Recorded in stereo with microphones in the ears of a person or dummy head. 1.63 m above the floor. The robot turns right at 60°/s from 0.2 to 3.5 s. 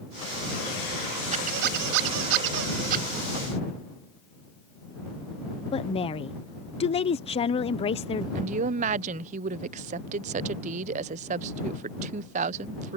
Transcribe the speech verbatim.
But Mary, do ladies generally embrace their... Do you imagine he would have accepted such a deed as a substitute for two thousand three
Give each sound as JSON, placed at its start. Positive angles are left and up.
{"t": 1.3, "sound": "a squeak", "azimuth_deg": -150}
{"t": 5.7, "sound": "a woman speaking", "side_deg": 30}
{"t": 8.3, "sound": "a woman speaking", "side_deg": -40}